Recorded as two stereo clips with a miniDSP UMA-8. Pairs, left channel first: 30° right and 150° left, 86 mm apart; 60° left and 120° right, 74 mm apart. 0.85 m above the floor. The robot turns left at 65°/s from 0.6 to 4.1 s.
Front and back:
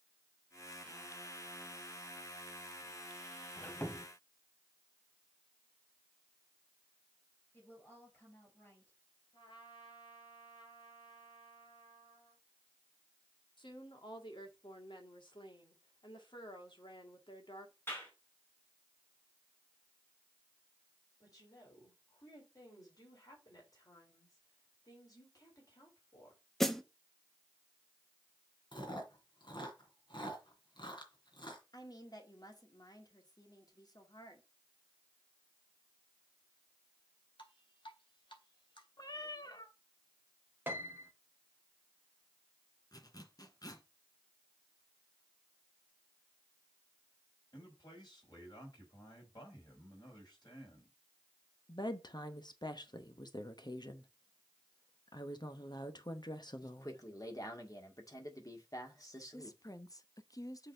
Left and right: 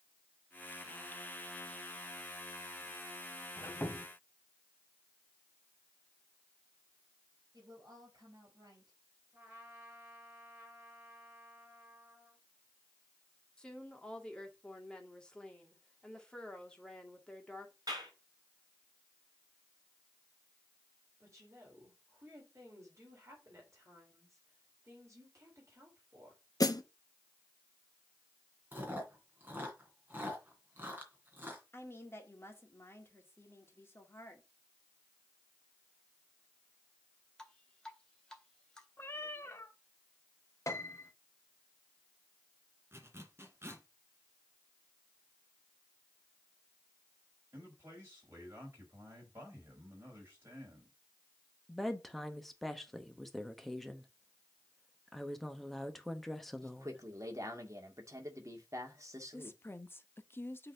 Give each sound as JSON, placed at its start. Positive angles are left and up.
{"t": 3.6, "sound": "a squeak", "azimuth_deg": 30, "distance_m": 0.8}
{"t": 7.5, "sound": "a woman speaking", "azimuth_deg": -90, "distance_m": 5.5}
{"t": 9.3, "sound": "a trumpet", "azimuth_deg": -60, "distance_m": 3.0}
{"t": 13.6, "sound": "a woman speaking", "azimuth_deg": -15, "distance_m": 1.9}
{"t": 17.9, "sound": "a clap", "azimuth_deg": -90, "distance_m": 5.0}
{"t": 21.2, "sound": "a woman speaking", "azimuth_deg": -75, "distance_m": 3.5}
{"t": 26.6, "sound": "a snare drum", "azimuth_deg": 55, "distance_m": 0.9}
{"t": 28.7, "sound": "chewing", "azimuth_deg": -55, "distance_m": 2.5}
{"t": 31.7, "sound": "a woman speaking", "azimuth_deg": 10, "distance_m": 2.0}
{"t": 37.4, "sound": "dripping", "azimuth_deg": -20, "distance_m": 1.9}
{"t": 39.0, "sound": "a cat meowing", "azimuth_deg": 5, "distance_m": 1.1}
{"t": 40.7, "sound": "a piano", "azimuth_deg": 90, "distance_m": 1.2}
{"t": 42.9, "sound": "a zipper", "azimuth_deg": -70, "distance_m": 1.6}
{"t": 47.5, "sound": "a man speaking", "azimuth_deg": -65, "distance_m": 5.5}
{"t": 51.7, "sound": "a woman speaking", "azimuth_deg": -25, "distance_m": 0.9}
{"t": 56.6, "sound": "a man speaking", "azimuth_deg": -75, "distance_m": 1.8}
{"t": 59.3, "sound": "a woman speaking", "azimuth_deg": 10, "distance_m": 0.8}